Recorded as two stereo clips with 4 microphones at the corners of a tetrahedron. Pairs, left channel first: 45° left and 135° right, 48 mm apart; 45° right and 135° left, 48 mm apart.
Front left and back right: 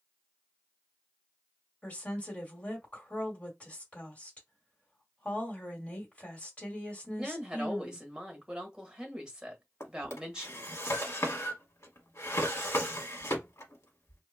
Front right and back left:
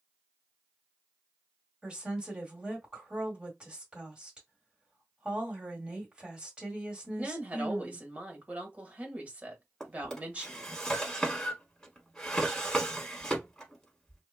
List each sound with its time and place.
1.8 s a woman speaking: 80° left, 1.7 m
7.2 s a woman speaking: 165° left, 1.2 m
9.8 s a drawer: 30° left, 0.9 m